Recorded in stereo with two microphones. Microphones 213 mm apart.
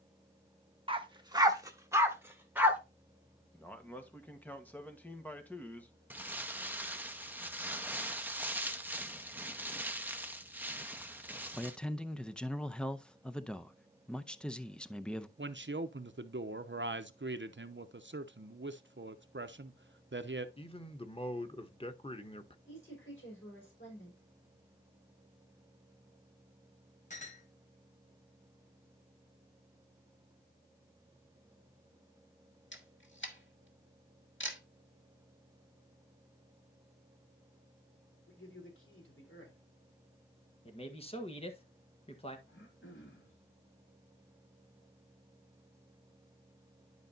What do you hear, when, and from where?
0.9 s a dog barking: 25° right (ahead or behind), 0.8 m; by 2.8 s 10° right (ahead or behind), 1.6 m
3.5 s a man speaking: 5° left (ahead or behind), 1.3 m
6.1 s crumpling: 10° right (ahead or behind), 0.7 m
11.5 s a man speaking: 5° left (ahead or behind), 0.6 m
15.4 s a man speaking: 60° right (ahead or behind), 0.7 m
20.6 s a man speaking: 25° left (ahead or behind), 0.8 m
22.7 s a woman speaking: 70° left (ahead or behind), 5 m
27.1 s a clink: 35° left (ahead or behind), 3 m
32.7 s a camera shutter: 65° left (ahead or behind), 1.6 m
38.3 s a man speaking: 70° left (ahead or behind), 3.5 m
40.6 s a man speaking: 25° left (ahead or behind), 1.4 m
42.5 s throat clearing: 75° left (ahead or behind), 4 m